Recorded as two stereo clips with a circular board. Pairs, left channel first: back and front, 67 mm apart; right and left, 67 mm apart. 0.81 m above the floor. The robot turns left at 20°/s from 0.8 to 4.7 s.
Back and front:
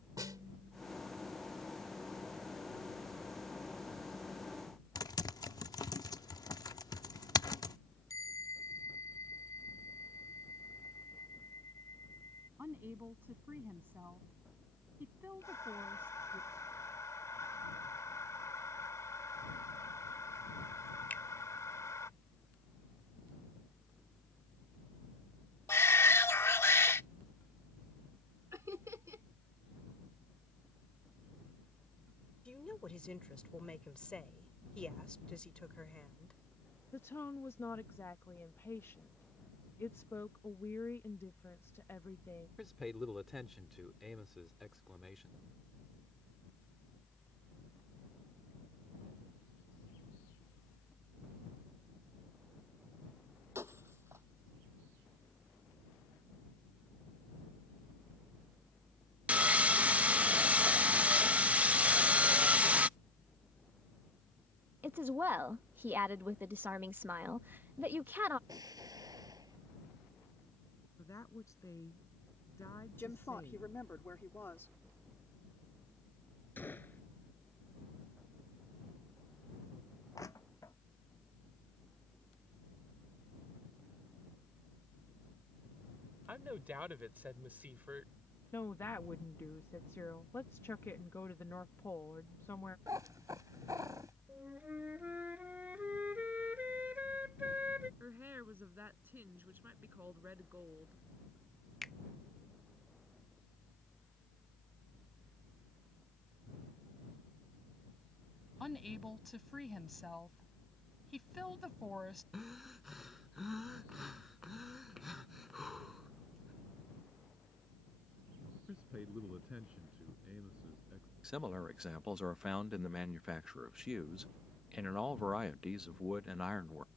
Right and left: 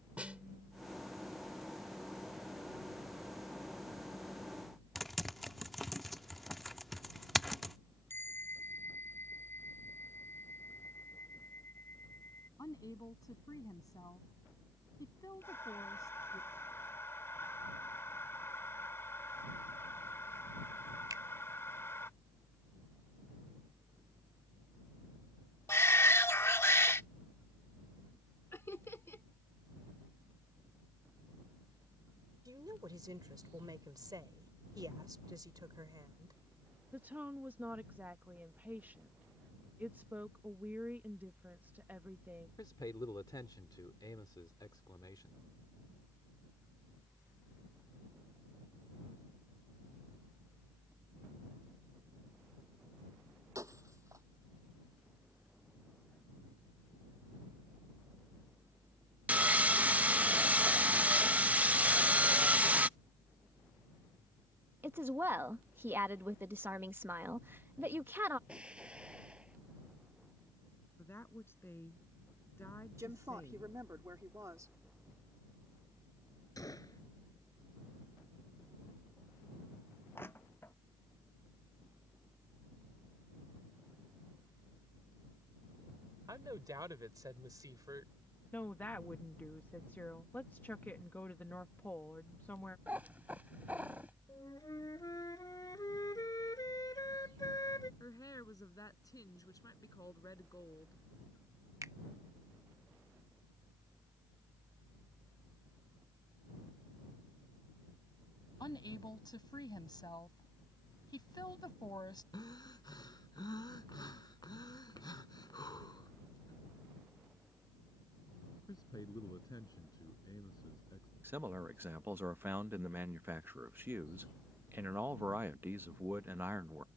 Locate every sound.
0.2 s a snare drum: 20° left
5.0 s typing on a keyboard: 175° right
8.1 s a bell: 145° right
12.6 s a woman speaking: 60° right
15.4 s breathing: 140° right
21.1 s a finger snap: 120° left
25.7 s a shout: 135° right
28.5 s laughter: 40° right
32.5 s a woman speaking: 105° left
36.9 s a woman speaking: 145° left
42.6 s a man speaking: 85° right
53.5 s breaking glass: 50° left
59.3 s sawing: 45° left
64.8 s a woman speaking: 45° left
68.5 s an explosion: 15° left
71.0 s a woman speaking: 145° right
73.0 s a woman speaking: 125° left
76.6 s a gunshot: 120° right
80.2 s crushing: 145° right
86.3 s a man speaking: 65° left
88.5 s a woman speaking: 145° right
92.9 s a cat meowing: 25° left
94.3 s a flute: 65° right
98.0 s a woman speaking: 60° right
101.8 s a finger snap: 95° left
108.6 s a woman speaking: 90° right
112.3 s breathing: 85° right
118.7 s a man speaking: 75° right
121.2 s a man speaking: 70° left